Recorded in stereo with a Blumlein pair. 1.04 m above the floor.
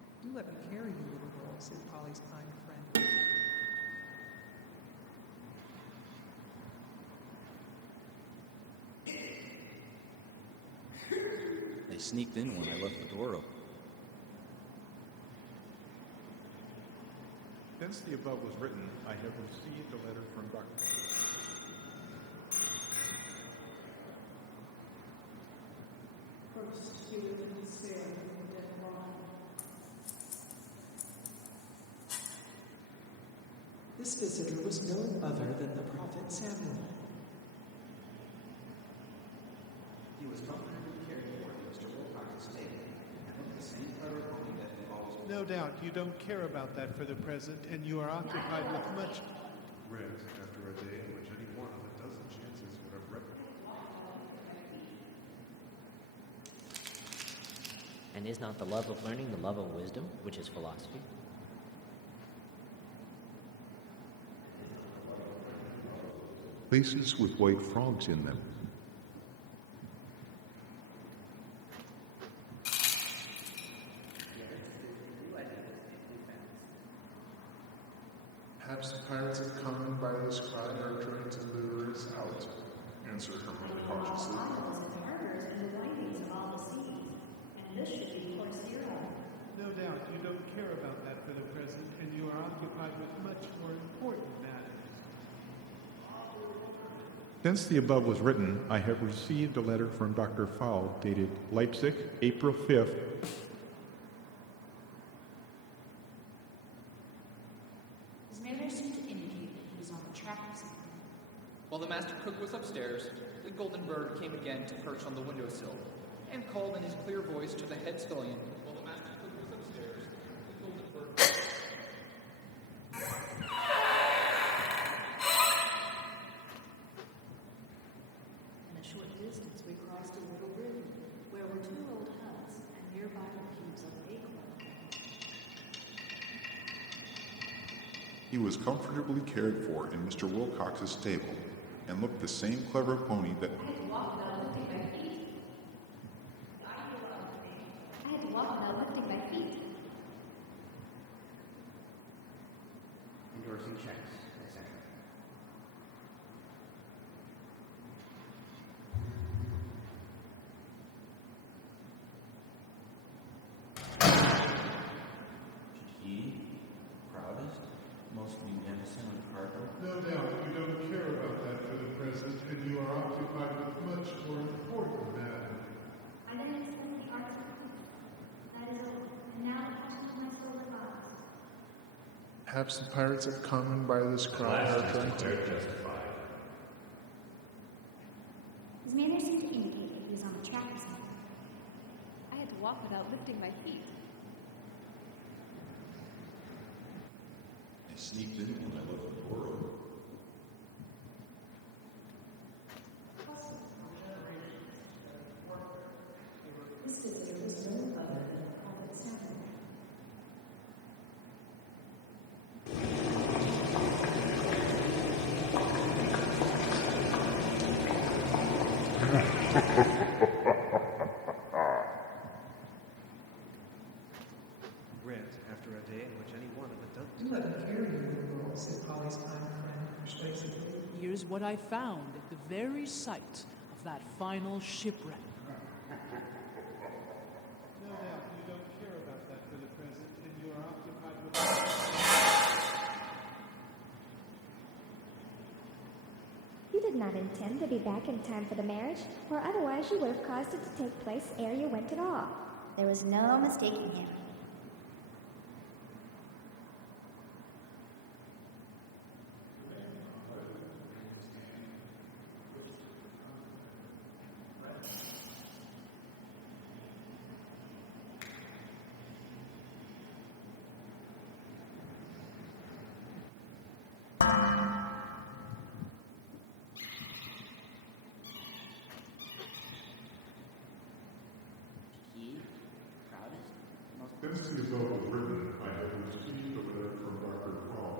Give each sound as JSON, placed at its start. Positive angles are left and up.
{"t": 0.2, "sound": "a woman speaking", "azimuth_deg": 25, "distance_m": 1.3}
{"t": 3.0, "sound": "a guitar", "azimuth_deg": -65, "distance_m": 0.6}
{"t": 9.1, "sound": "a gasp", "azimuth_deg": 65, "distance_m": 1.6}
{"t": 11.9, "sound": "a man speaking", "azimuth_deg": -20, "distance_m": 0.6}
{"t": 17.8, "sound": "a man speaking", "azimuth_deg": -45, "distance_m": 0.9}
{"t": 20.8, "sound": "a bicycle bell", "azimuth_deg": 65, "distance_m": 3.5}
{"t": 26.6, "sound": "a woman speaking", "azimuth_deg": 50, "distance_m": 2.5}
{"t": 29.6, "sound": "scissors", "azimuth_deg": 35, "distance_m": 1.2}
{"t": 34.0, "sound": "a woman speaking", "azimuth_deg": 15, "distance_m": 3.0}
{"t": 40.2, "sound": "a man speaking", "azimuth_deg": -45, "distance_m": 4.5}
{"t": 45.2, "sound": "a man speaking", "azimuth_deg": 35, "distance_m": 0.8}
{"t": 48.2, "sound": "a woman speaking", "azimuth_deg": -50, "distance_m": 5.0}
{"t": 49.9, "sound": "a man speaking", "azimuth_deg": 20, "distance_m": 2.0}
{"t": 53.3, "sound": "a woman speaking", "azimuth_deg": 70, "distance_m": 2.0}
{"t": 56.5, "sound": "crumpling", "azimuth_deg": -25, "distance_m": 1.5}
{"t": 58.1, "sound": "a man speaking", "azimuth_deg": 0, "distance_m": 0.9}
{"t": 64.4, "sound": "a man speaking", "azimuth_deg": 65, "distance_m": 2.5}
{"t": 66.7, "sound": "a man speaking", "azimuth_deg": -55, "distance_m": 0.5}
{"t": 72.7, "sound": "a crack", "azimuth_deg": 45, "distance_m": 1.2}
{"t": 74.3, "sound": "a man speaking", "azimuth_deg": -55, "distance_m": 2.5}
{"t": 78.6, "sound": "a man speaking", "azimuth_deg": -30, "distance_m": 2.5}
{"t": 83.6, "sound": "a woman speaking", "azimuth_deg": 55, "distance_m": 2.5}
{"t": 89.5, "sound": "a man speaking", "azimuth_deg": -55, "distance_m": 1.1}
{"t": 96.0, "sound": "a man speaking", "azimuth_deg": -60, "distance_m": 2.0}
{"t": 97.4, "sound": "a man speaking", "azimuth_deg": -30, "distance_m": 0.5}
{"t": 103.2, "sound": "a snare drum", "azimuth_deg": 40, "distance_m": 0.5}
{"t": 108.3, "sound": "a woman speaking", "azimuth_deg": -10, "distance_m": 5.0}
{"t": 111.7, "sound": "a man speaking", "azimuth_deg": -15, "distance_m": 1.8}
{"t": 118.7, "sound": "a man speaking", "azimuth_deg": -25, "distance_m": 4.0}
{"t": 121.2, "sound": "a gasp", "azimuth_deg": 40, "distance_m": 0.7}
{"t": 122.9, "sound": "a squeak", "azimuth_deg": 15, "distance_m": 3.0}
{"t": 128.7, "sound": "a woman speaking", "azimuth_deg": -30, "distance_m": 3.0}
{"t": 134.6, "sound": "cutlery clinking", "azimuth_deg": 15, "distance_m": 3.5}
{"t": 138.3, "sound": "a man speaking", "azimuth_deg": -20, "distance_m": 1.2}
{"t": 143.6, "sound": "a woman speaking", "azimuth_deg": -45, "distance_m": 5.0}
{"t": 146.5, "sound": "a woman speaking", "azimuth_deg": -60, "distance_m": 5.5}
{"t": 148.0, "sound": "a woman speaking", "azimuth_deg": 65, "distance_m": 1.1}
{"t": 153.3, "sound": "a man speaking", "azimuth_deg": -20, "distance_m": 1.9}
{"t": 158.9, "sound": "a phone buzzing", "azimuth_deg": 45, "distance_m": 1.9}
{"t": 163.8, "sound": "a door slam", "azimuth_deg": 35, "distance_m": 3.5}
{"t": 165.8, "sound": "a man speaking", "azimuth_deg": -10, "distance_m": 4.0}
{"t": 169.8, "sound": "a man speaking", "azimuth_deg": -20, "distance_m": 3.5}
{"t": 176.3, "sound": "a woman speaking", "azimuth_deg": -65, "distance_m": 3.0}
{"t": 182.5, "sound": "a man speaking", "azimuth_deg": -40, "distance_m": 0.9}
{"t": 184.3, "sound": "a man speaking", "azimuth_deg": -35, "distance_m": 4.5}
{"t": 188.8, "sound": "a woman speaking", "azimuth_deg": -65, "distance_m": 0.8}
{"t": 192.3, "sound": "a woman speaking", "azimuth_deg": 65, "distance_m": 0.5}
{"t": 197.9, "sound": "a man speaking", "azimuth_deg": -40, "distance_m": 2.5}
{"t": 203.1, "sound": "a woman speaking", "azimuth_deg": -60, "distance_m": 5.0}
{"t": 206.8, "sound": "a woman speaking", "azimuth_deg": -65, "distance_m": 4.0}
{"t": 212.7, "sound": "boiling", "azimuth_deg": 45, "distance_m": 1.6}
{"t": 219.0, "sound": "laughter", "azimuth_deg": 25, "distance_m": 0.6}
{"t": 225.0, "sound": "a man speaking", "azimuth_deg": -25, "distance_m": 1.4}
{"t": 227.2, "sound": "a woman speaking", "azimuth_deg": -55, "distance_m": 4.5}
{"t": 230.9, "sound": "a woman speaking", "azimuth_deg": 10, "distance_m": 0.5}
{"t": 235.3, "sound": "laughter", "azimuth_deg": -30, "distance_m": 2.5}
{"t": 237.8, "sound": "a man speaking", "azimuth_deg": 5, "distance_m": 1.4}
{"t": 241.3, "sound": "dishes clattering", "azimuth_deg": -25, "distance_m": 3.5}
{"t": 246.7, "sound": "a woman speaking", "azimuth_deg": -15, "distance_m": 0.7}
{"t": 252.8, "sound": "a woman speaking", "azimuth_deg": -65, "distance_m": 0.7}
{"t": 259.5, "sound": "a man speaking", "azimuth_deg": -65, "distance_m": 5.5}
{"t": 264.8, "sound": "frying", "azimuth_deg": -60, "distance_m": 5.0}
{"t": 268.2, "sound": "a finger snap", "azimuth_deg": 45, "distance_m": 2.0}
{"t": 274.2, "sound": "dishes clattering", "azimuth_deg": 70, "distance_m": 1.2}
{"t": 276.8, "sound": "a squeak", "azimuth_deg": 70, "distance_m": 2.0}
{"t": 281.9, "sound": "a man speaking", "azimuth_deg": 10, "distance_m": 1.6}
{"t": 284.2, "sound": "a man speaking", "azimuth_deg": -45, "distance_m": 3.0}